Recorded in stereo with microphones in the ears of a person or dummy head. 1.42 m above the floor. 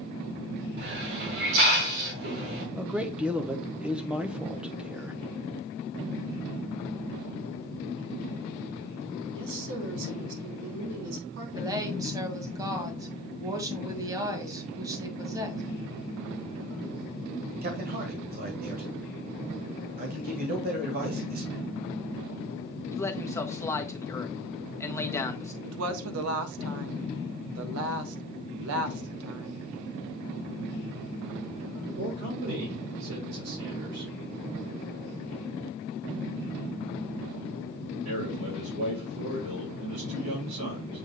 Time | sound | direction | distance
0.8 | a hiss | 50° right (ahead or behind) | 3 m
2.8 | a man speaking | 10° right (ahead or behind) | 0.7 m
9.3 | a woman speaking | 70° right (ahead or behind) | 3 m
11.6 | a woman speaking | 15° right (ahead or behind) | 1.8 m
17.6 | a man speaking | 50° right (ahead or behind) | 1.8 m
22.9 | a man speaking | 15° left (ahead or behind) | 1.0 m
25.6 | a woman speaking | 75° right (ahead or behind) | 1.2 m
32.0 | a man speaking | 85° right | 4.5 m
38.0 | a man speaking | 80° right | 3.5 m